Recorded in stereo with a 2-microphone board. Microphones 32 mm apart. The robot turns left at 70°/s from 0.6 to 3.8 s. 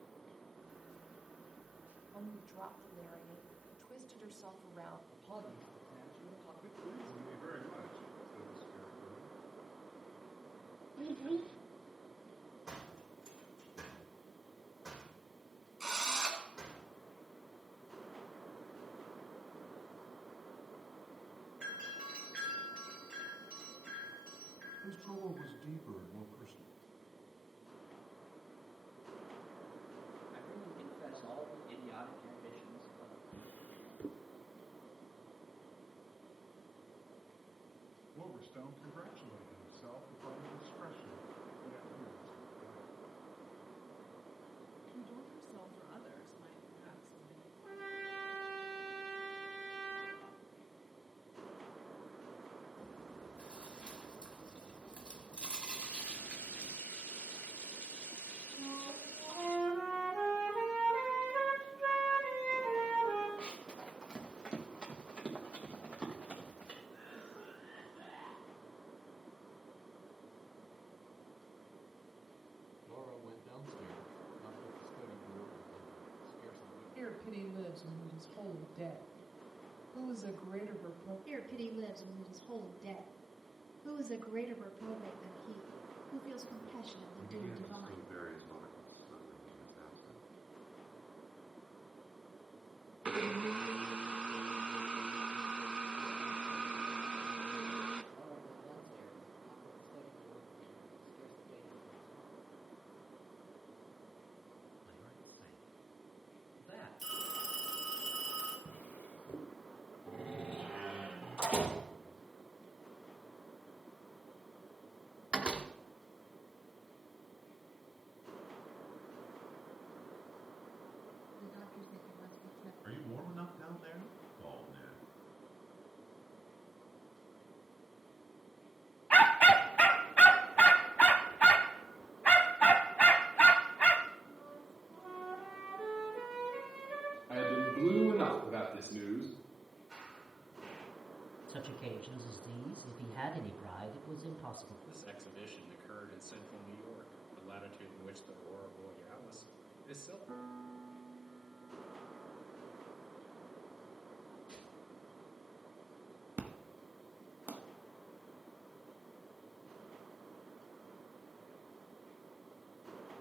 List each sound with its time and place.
2.1 s a woman speaking: 5° right (ahead or behind), 1.1 m; by 5.0 s 20° left (ahead or behind), 1.1 m
5.1 s a man speaking: 35° right (ahead or behind), 4 m
6.6 s a man speaking: 10° left (ahead or behind), 3 m
11.0 s a child speaking: 35° right (ahead or behind), 0.7 m
12.7 s a door slam: 20° right (ahead or behind), 6.5 m
15.8 s a drill: 15° right (ahead or behind), 1.9 m
21.6 s a doorbell: 35° right (ahead or behind), 6 m
24.8 s a man speaking: 20° right (ahead or behind), 1.7 m
30.3 s a man speaking: 35° right (ahead or behind), 3.5 m
33.3 s a drawer: 60° left (ahead or behind), 1.0 m
38.1 s a man speaking: 40° right (ahead or behind), 2 m
44.9 s a woman speaking: centre (ahead or behind), 3 m
47.6 s a trumpet: 75° right (ahead or behind), 4.5 m
52.8 s chewing: 45° right (ahead or behind), 1.7 m
55.8 s frying: 50° left (ahead or behind), 2.5 m
58.6 s a flute: 35° right (ahead or behind), 4.5 m
63.4 s running footsteps: 20° left (ahead or behind), 2 m; by 66.8 s 60° right (ahead or behind), 5 m
66.9 s a cough: 45° right (ahead or behind), 6.5 m
72.9 s a man speaking: 40° right (ahead or behind), 1.4 m
77.0 s a woman speaking: 10° right (ahead or behind), 1.4 m
81.3 s a woman speaking: 20° right (ahead or behind), 2.5 m
87.2 s a man speaking: 50° left (ahead or behind), 2.5 m
93.0 s a blender: 35° right (ahead or behind), 0.6 m
98.1 s a man speaking: 35° right (ahead or behind), 5.5 m
104.8 s a man speaking: 50° left (ahead or behind), 2.5 m
107.0 s a phone ringing: 5° right (ahead or behind), 4 m
108.7 s a drawer: 60° left (ahead or behind), 1.4 m
110.1 s a door slam: 70° right (ahead or behind), 4.5 m
115.3 s a door slam: 40° right (ahead or behind), 1.1 m
121.4 s a woman speaking: 55° right (ahead or behind), 3 m
122.8 s a man speaking: 25° left (ahead or behind), 1.7 m
129.1 s a dog barking: 45° left (ahead or behind), 0.6 m
134.3 s a flute: 65° right (ahead or behind), 4.5 m
137.3 s a man speaking: 75° right (ahead or behind), 5 m
139.9 s running footsteps: 20° right (ahead or behind), 6.5 m
141.5 s a man speaking: 35° left (ahead or behind), 1.3 m
144.9 s a man speaking: 10° left (ahead or behind), 2.5 m
150.3 s a piano: 35° right (ahead or behind), 1.5 m
154.5 s tapping: 40° right (ahead or behind), 7 m
156.4 s an explosion: 55° right (ahead or behind), 0.8 m